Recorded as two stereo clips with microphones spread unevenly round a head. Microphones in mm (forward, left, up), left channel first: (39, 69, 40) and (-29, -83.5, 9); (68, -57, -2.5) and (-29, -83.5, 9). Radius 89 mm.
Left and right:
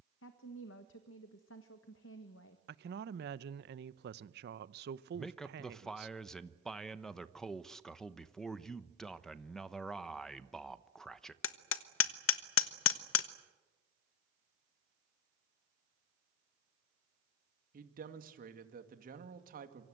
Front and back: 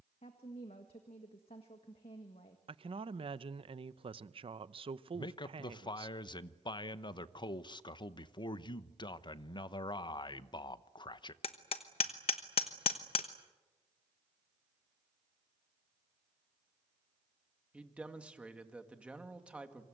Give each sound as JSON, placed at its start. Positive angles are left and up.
{"t": 0.2, "sound": "a woman speaking", "azimuth_deg": 60, "distance_m": 1.4}
{"t": 2.7, "sound": "a woman speaking", "azimuth_deg": -130, "distance_m": 0.8}
{"t": 5.1, "sound": "a man speaking", "azimuth_deg": -25, "distance_m": 1.0}
{"t": 11.4, "sound": "hammering", "azimuth_deg": 65, "distance_m": 1.0}
{"t": 17.7, "sound": "a man speaking", "azimuth_deg": -85, "distance_m": 2.5}